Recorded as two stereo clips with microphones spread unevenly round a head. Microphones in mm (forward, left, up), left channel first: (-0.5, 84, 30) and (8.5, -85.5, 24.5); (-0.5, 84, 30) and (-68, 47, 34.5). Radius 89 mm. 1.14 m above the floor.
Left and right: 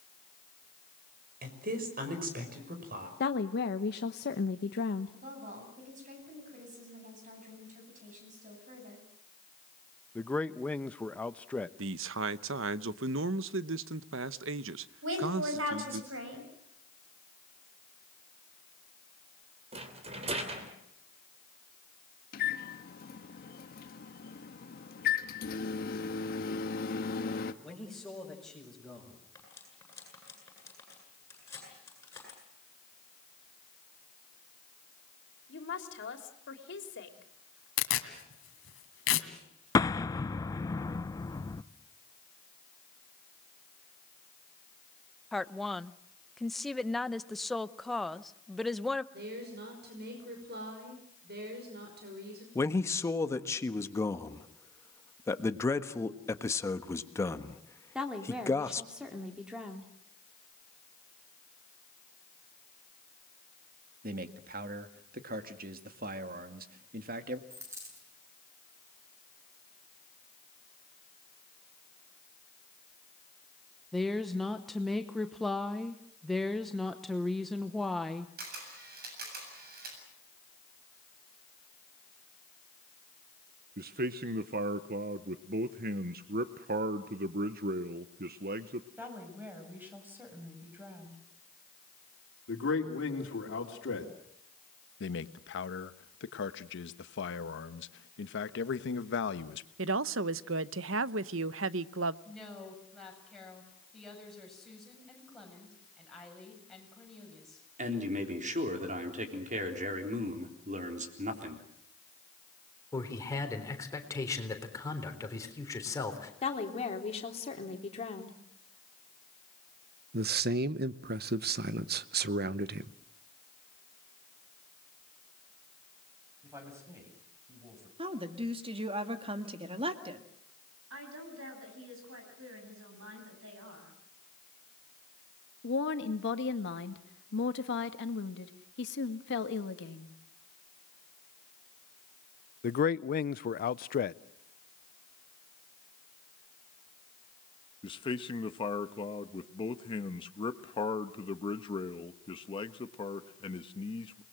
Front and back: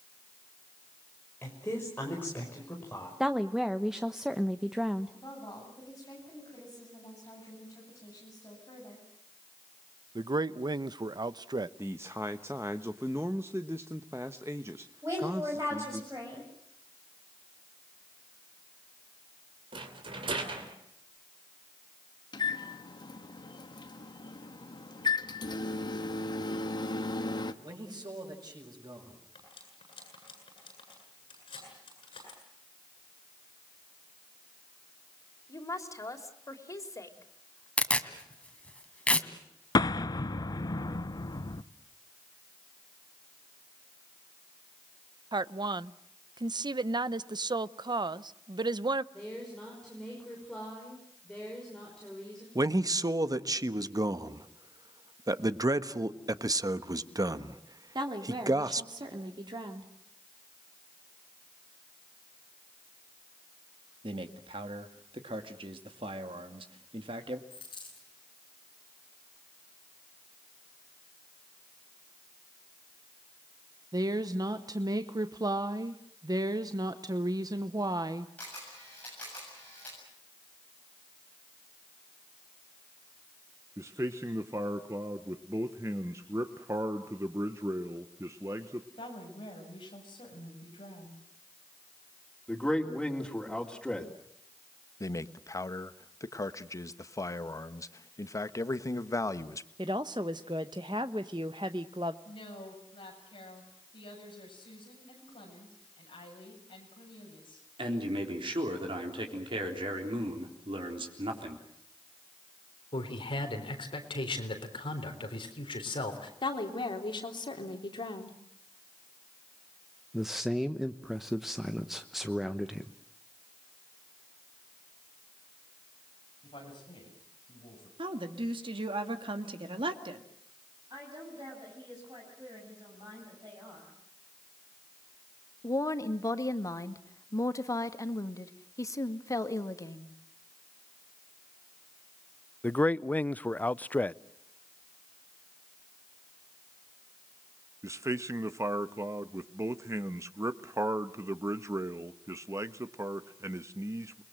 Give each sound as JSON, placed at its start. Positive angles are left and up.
{"t": 1.4, "sound": "a woman speaking", "azimuth_deg": -45, "distance_m": 5.5}
{"t": 3.2, "sound": "a woman speaking", "azimuth_deg": 125, "distance_m": 0.9}
{"t": 5.1, "sound": "a woman speaking", "azimuth_deg": -40, "distance_m": 9.5}
{"t": 10.2, "sound": "a man speaking", "azimuth_deg": 175, "distance_m": 0.7}
{"t": 11.8, "sound": "a man speaking", "azimuth_deg": -80, "distance_m": 0.8}
{"t": 15.0, "sound": "a woman speaking", "azimuth_deg": -80, "distance_m": 7.0}
{"t": 19.7, "sound": "a rattle", "azimuth_deg": -145, "distance_m": 3.0}
{"t": 22.3, "sound": "a microwave", "azimuth_deg": 55, "distance_m": 1.3}
{"t": 27.6, "sound": "a man speaking", "azimuth_deg": 180, "distance_m": 5.5}
{"t": 29.4, "sound": "cutlery clinking", "azimuth_deg": 15, "distance_m": 8.5}
{"t": 35.5, "sound": "a woman speaking", "azimuth_deg": 75, "distance_m": 3.0}
{"t": 37.8, "sound": "tearing paper", "azimuth_deg": 105, "distance_m": 2.0}
{"t": 39.8, "sound": "an explosion", "azimuth_deg": 25, "distance_m": 0.7}
{"t": 45.3, "sound": "a woman speaking", "azimuth_deg": -175, "distance_m": 0.8}
{"t": 49.1, "sound": "a woman speaking", "azimuth_deg": -55, "distance_m": 5.5}
{"t": 52.5, "sound": "a man speaking", "azimuth_deg": 170, "distance_m": 1.3}
{"t": 58.0, "sound": "a woman speaking", "azimuth_deg": -175, "distance_m": 2.5}
{"t": 64.0, "sound": "a man speaking", "azimuth_deg": -125, "distance_m": 1.6}
{"t": 67.5, "sound": "a dropped coin", "azimuth_deg": -10, "distance_m": 7.5}
{"t": 73.9, "sound": "a woman speaking", "azimuth_deg": -175, "distance_m": 1.0}
{"t": 78.4, "sound": "a camera shutter", "azimuth_deg": -50, "distance_m": 7.5}
{"t": 83.8, "sound": "a man speaking", "azimuth_deg": -95, "distance_m": 1.0}
{"t": 89.0, "sound": "a woman speaking", "azimuth_deg": -5, "distance_m": 6.0}
{"t": 92.5, "sound": "a man speaking", "azimuth_deg": 110, "distance_m": 3.0}
{"t": 95.0, "sound": "a man speaking", "azimuth_deg": 75, "distance_m": 1.3}
{"t": 99.8, "sound": "a woman speaking", "azimuth_deg": -95, "distance_m": 0.7}
{"t": 102.2, "sound": "a woman speaking", "azimuth_deg": 5, "distance_m": 8.5}
{"t": 107.8, "sound": "a man speaking", "azimuth_deg": -135, "distance_m": 4.0}
{"t": 112.9, "sound": "a man speaking", "azimuth_deg": 20, "distance_m": 4.0}
{"t": 116.4, "sound": "a woman speaking", "azimuth_deg": 35, "distance_m": 3.5}
{"t": 120.1, "sound": "a man speaking", "azimuth_deg": -65, "distance_m": 0.9}
{"t": 126.4, "sound": "a man speaking", "azimuth_deg": -10, "distance_m": 7.5}
{"t": 128.0, "sound": "a woman speaking", "azimuth_deg": -145, "distance_m": 1.9}
{"t": 130.9, "sound": "a woman speaking", "azimuth_deg": -85, "distance_m": 8.0}
{"t": 135.6, "sound": "a woman speaking", "azimuth_deg": 75, "distance_m": 1.8}
{"t": 142.6, "sound": "a man speaking", "azimuth_deg": 90, "distance_m": 0.5}
{"t": 147.8, "sound": "a man speaking", "azimuth_deg": 155, "distance_m": 1.1}